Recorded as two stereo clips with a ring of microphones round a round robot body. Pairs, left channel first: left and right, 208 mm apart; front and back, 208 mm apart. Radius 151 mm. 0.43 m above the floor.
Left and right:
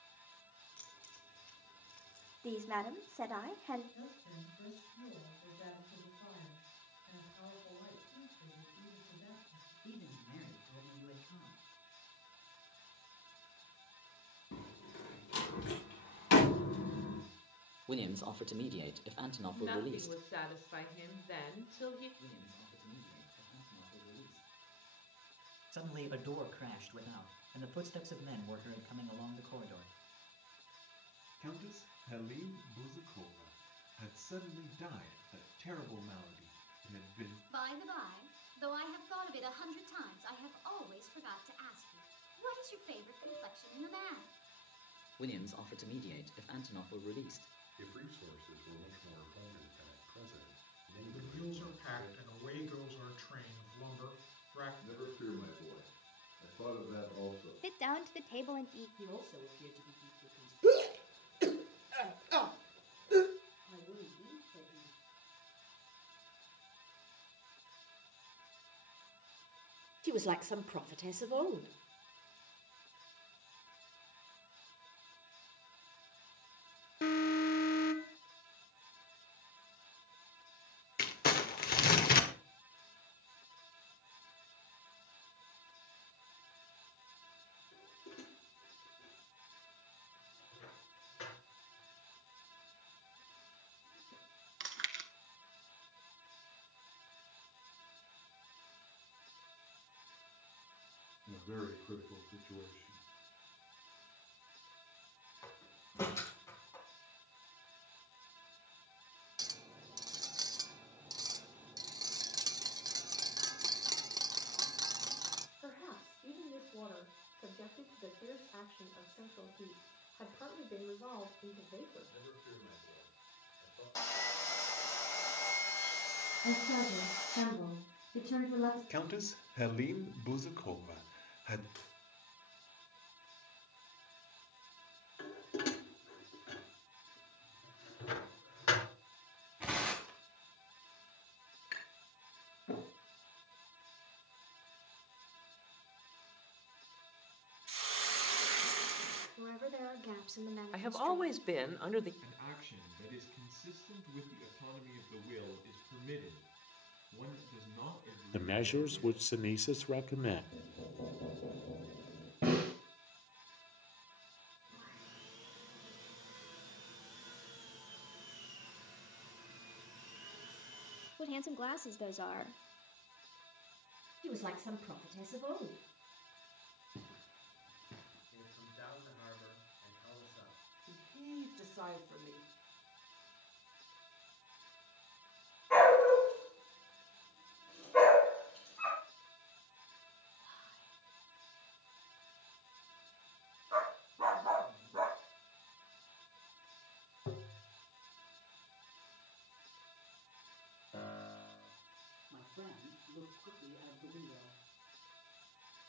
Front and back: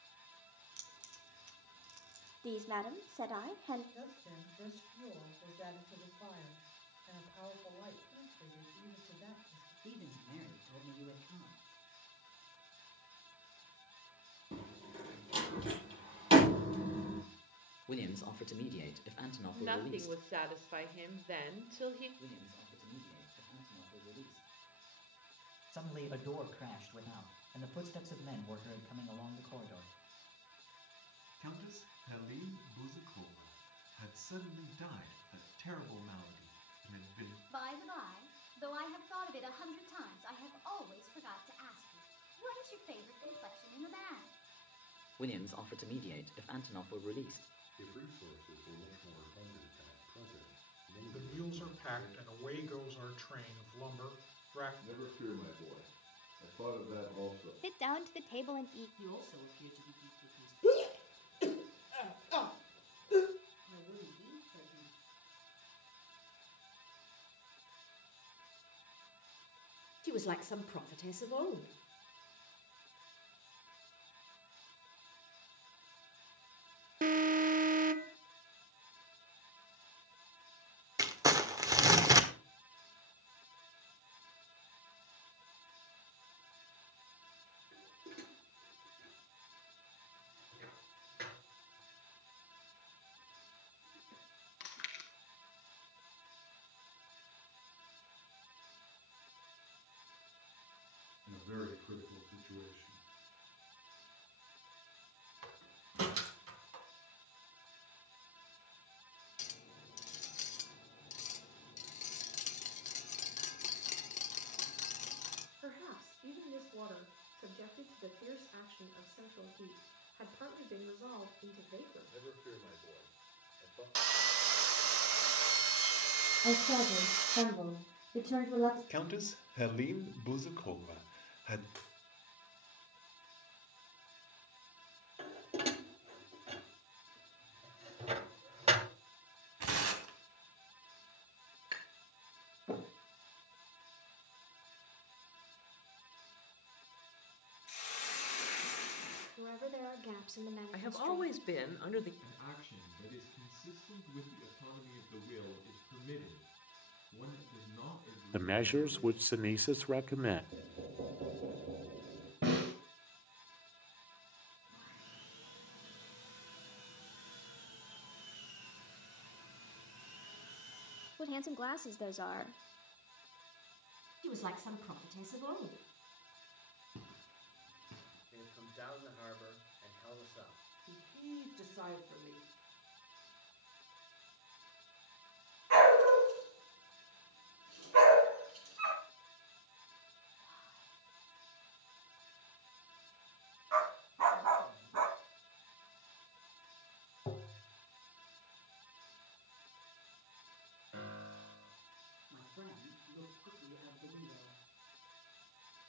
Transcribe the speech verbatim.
Please, madam, said I, hand Just then fresh fuel was added to the fire, and a powerful light penetrated even to that distance. Even Mary told me you had come. Williams offered to mediate if Antonov were Nothing released. would satisfy him then till he. Williams offered to mediate if Antonov were released. Suddenly, a door crashed without, and the footsteps of men were heard coming along the corridor. Countess Helene Bezukhova had suddenly died of that terrible malady that had been... By the by, though I have thought of it a hundred times, I have always forgot to ask you, what is your favorite complexion in a man? Williams offered to mediate if Antonov were released. If resources were much more abundant than at present, many... The mules are packed and away goes our train of lumber, rack... Never fear, my boy. I thought of that also. Sit down to the table and eat. He also appeared to be deeply concerned. I wouldn't eat for him. She was like some prophetess of old. In a very critical situation. Perhaps even this water, subjected to the fierce action of central heat, had partly been resolved into vapor. Never fear, my boy. I thought... I started, trembled, returned reluctant... Countess Helene Bezukhova had... Wherever there are gaps in the manifest... I have always been under the... An action that is consistent with the autonomy of the will is permitted. One that does not agree... The measures which Synesis recommend. What handsome glasses those are. She was like some prophetess of old. They had come down the harbour and held us up. He heaved a sigh of relief. My friend looked quickly out of the window.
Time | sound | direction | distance
0.8 | keys jangling | 175° left | 2.5 m
2.4 | a woman speaking | 150° right | 1.4 m
3.9 | a woman speaking | 90° left | 9.5 m
9.8 | a man speaking | 115° left | 6 m
14.5 | a door slam | 115° left | 9 m
17.9 | a man speaking | 35° right | 1.4 m
19.5 | a woman speaking | 135° left | 1.6 m
22.2 | a man speaking | 125° left | 7.5 m
25.7 | a man speaking | 90° right | 3.5 m
31.4 | a man speaking | 160° right | 3 m
37.5 | a woman speaking | 95° right | 2.5 m
43.2 | a piano | 115° right | 7.5 m
45.2 | a man speaking | 80° left | 1.8 m
47.8 | a man speaking | 80° right | 6 m
51.1 | a man speaking | 90° left | 6 m
54.8 | a man speaking | 120° left | 5 m
57.6 | a woman speaking | 50° left | 1.0 m
59.0 | a woman speaking | 155° right | 3.5 m
60.6 | a shout | 60° right | 1.7 m
63.6 | a woman speaking | 175° left | 3.5 m
70.0 | a woman speaking | 45° right | 1.5 m
77.0 | an alarm | 135° left | 0.9 m
81.0 | crumpling | 110° left | 1.7 m
87.7 | dishes clattering | 135° left | 4 m
94.6 | chewing | 60° right | 1.4 m
101.3 | a man speaking | 175° left | 5.5 m
105.4 | a door slam | 170° left | 3 m
109.4 | a clink | 25° right | 0.8 m
115.6 | a woman speaking | 170° left | 2.0 m
122.1 | a man speaking | 95° left | 10 m
124.0 | sawing | 170° left | 1.0 m
126.4 | a woman speaking | 105° left | 8 m
128.9 | a man speaking | 50° left | 1.9 m
131.8 | a dropped coin | 100° left | 7.5 m
135.2 | dishes clattering | 120° left | 2 m
139.6 | tearing paper | 175° right | 3 m
141.7 | tapping | 110° left | 7 m
147.7 | a hiss | 65° right | 2 m
149.4 | a woman speaking | 125° right | 1.3 m
150.7 | a man speaking | 5° right | 1.3 m
152.2 | a man speaking | 60° right | 4 m
158.3 | a man speaking | 105° left | 0.8 m
160.5 | knocking | 140° left | 2 m
162.4 | a snare drum | 140° right | 2.5 m
164.7 | sawing | 140° right | 7 m
171.2 | a woman speaking | 55° left | 0.8 m
174.2 | a woman speaking | 155° right | 3.5 m
176.9 | footsteps | 155° right | 4 m
178.3 | a man speaking | 90° left | 6.5 m
180.9 | a woman speaking | 135° right | 3 m
185.7 | a dog barking | straight behind | 6 m
190.4 | whispering | 80° right | 3 m
193.7 | a dog barking | 165° right | 1.4 m
197.3 | tapping | 70° left | 0.9 m
200.9 | a piano | 155° left | 6.5 m
202.3 | a man speaking | 125° right | 7.5 m